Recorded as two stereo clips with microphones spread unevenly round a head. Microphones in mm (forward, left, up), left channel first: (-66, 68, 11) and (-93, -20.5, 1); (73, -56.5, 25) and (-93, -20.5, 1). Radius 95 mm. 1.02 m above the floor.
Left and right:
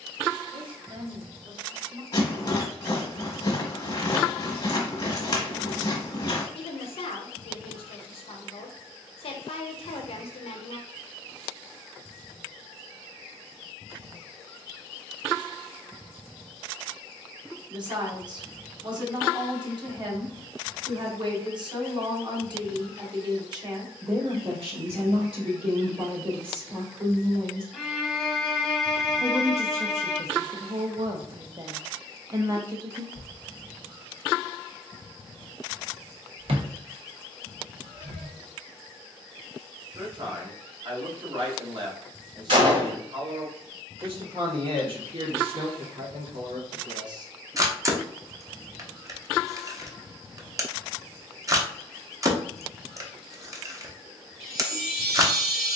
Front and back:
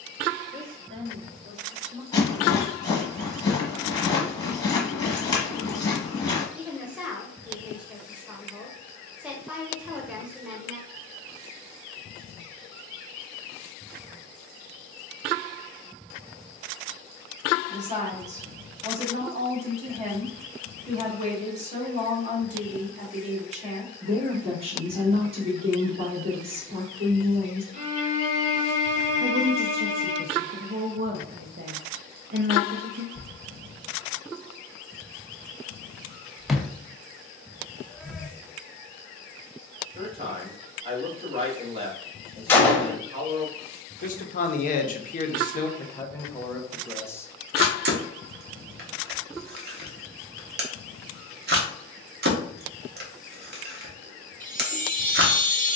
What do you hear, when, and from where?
0.5 s a woman speaking: 140° right, 2 m
2.1 s a rattle: 45° left, 1.1 m
6.5 s a woman speaking: 85° left, 0.9 m
17.7 s a woman speaking: 145° right, 1.6 m
24.0 s a woman speaking: 140° right, 2.5 m
27.7 s a violin: 155° left, 0.9 m
29.2 s a woman speaking: 160° right, 0.6 m
33.1 s a thud: 95° right, 0.7 m
40.0 s a man speaking: 140° right, 1.7 m
42.5 s a gunshot: 80° right, 1.1 m
44.0 s a man speaking: 55° right, 0.9 m
45.8 s a man speaking: 90° right, 0.8 m
47.6 s a camera shutter: 165° right, 1.0 m
54.4 s a chime: 125° right, 2 m